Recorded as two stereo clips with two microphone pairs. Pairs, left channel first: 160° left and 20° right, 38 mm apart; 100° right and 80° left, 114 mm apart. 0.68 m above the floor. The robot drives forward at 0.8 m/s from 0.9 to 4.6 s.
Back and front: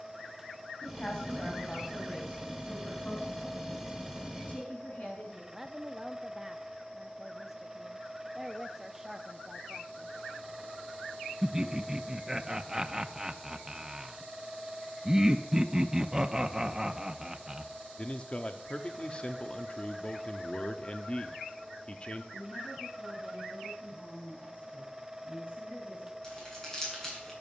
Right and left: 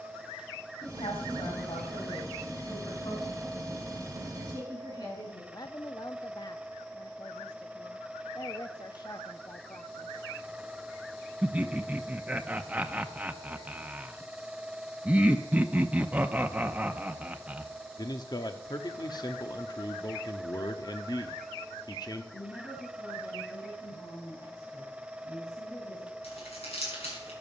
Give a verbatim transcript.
Your passengers are about to await your protocol. Taking her hand in his. Let them alone for that, Master Mister King. Their wits are sharpened by practice. Then his God perfectly simple and true both in word and deed. He changed. Never before had anybody from home asked me. Makes it a visit.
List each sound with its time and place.
0.8 s a woman speaking: 135° right, 4.5 m; by 5.4 s 155° right, 6.5 m
5.5 s a woman speaking: 100° right, 0.7 m
11.4 s laughter: 25° left, 0.7 m
18.0 s a man speaking: 145° right, 1.0 m
22.3 s a woman speaking: 155° right, 4.5 m
26.2 s crumpling: 125° right, 7.5 m